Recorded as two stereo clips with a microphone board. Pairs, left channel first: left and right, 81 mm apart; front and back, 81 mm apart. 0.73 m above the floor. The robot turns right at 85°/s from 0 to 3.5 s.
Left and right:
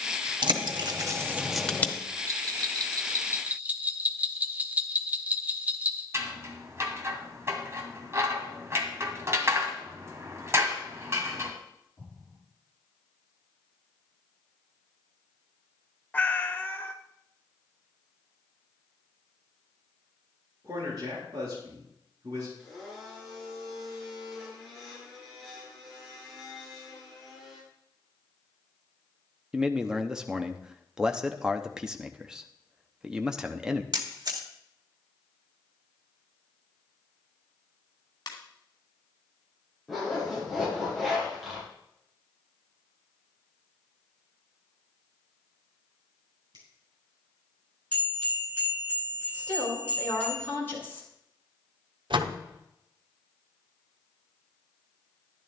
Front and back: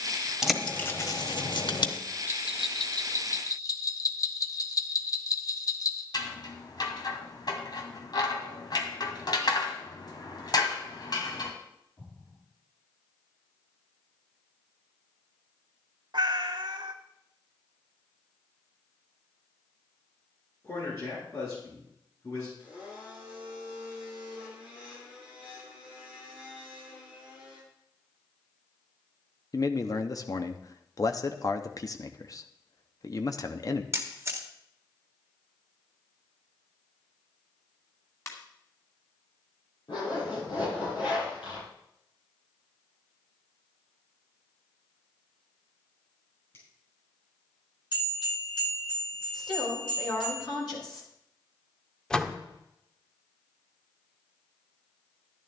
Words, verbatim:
Coroner Jack Busby, who is You made me learn this morning, blessed are the peacemakers. But you must have an enemy. Still, they are unconscious.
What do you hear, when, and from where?
0.4 s a bird: 95° right, 1.2 m; by 1.9 s 30° left, 1.2 m
2.3 s a bell: 130° right, 0.8 m; by 6.0 s 25° right, 0.8 m
6.1 s scissors: 35° right, 1.7 m
12.0 s an explosion: 30° left, 7 m
16.1 s a cat meowing: 160° left, 0.9 m
20.6 s a man speaking: 40° right, 8 m
22.6 s a blender: straight ahead, 7 m
29.5 s a man speaking: 10° right, 0.9 m
33.9 s a camera shutter: 125° right, 1.4 m
38.3 s a ringtone: 50° left, 2.5 m
39.9 s a zipper: straight ahead, 7 m
46.5 s a finger snap: 55° right, 6.5 m
47.9 s a bell: 20° left, 8 m
49.3 s a woman speaking: 30° left, 4 m
52.1 s a door slam: 80° right, 1.0 m